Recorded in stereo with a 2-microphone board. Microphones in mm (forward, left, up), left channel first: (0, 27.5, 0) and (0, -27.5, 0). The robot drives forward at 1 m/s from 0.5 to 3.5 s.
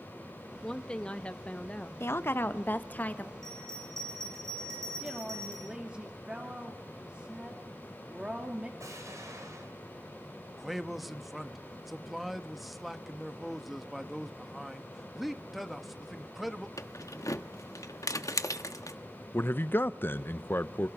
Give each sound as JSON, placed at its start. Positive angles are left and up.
{"t": 0.6, "sound": "a woman speaking", "side_deg": 15, "distance_m": 1.0}
{"t": 2.0, "sound": "a woman speaking", "side_deg": 50, "distance_m": 1.2}
{"t": 3.4, "sound": "a bell", "side_deg": -80, "distance_m": 7.5}
{"t": 5.0, "sound": "a woman speaking", "side_deg": -20, "distance_m": 2.5}
{"t": 8.8, "sound": "an explosion", "side_deg": -70, "distance_m": 4.5}
{"t": 10.5, "sound": "a man speaking", "side_deg": -5, "distance_m": 1.1}
{"t": 16.8, "sound": "keys jangling", "side_deg": 85, "distance_m": 1.0}
{"t": 19.3, "sound": "a man speaking", "side_deg": 40, "distance_m": 0.7}